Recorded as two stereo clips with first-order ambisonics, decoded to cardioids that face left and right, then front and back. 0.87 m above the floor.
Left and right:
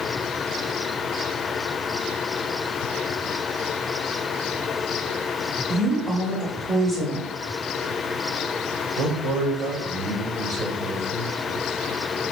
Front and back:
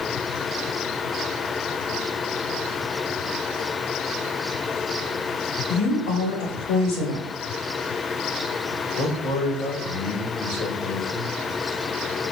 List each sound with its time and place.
5.7 s a woman speaking: 10° right, 3 m
9.0 s a man speaking: 40° right, 2.5 m